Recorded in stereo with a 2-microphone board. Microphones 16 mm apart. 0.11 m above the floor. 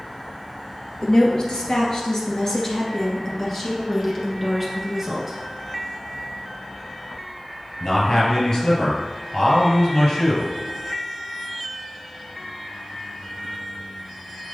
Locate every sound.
1.0 s a woman speaking: 50° left (ahead or behind), 2.5 m; by 5.4 s 15° right (ahead or behind), 1.6 m
7.8 s a man speaking: 35° left (ahead or behind), 2.5 m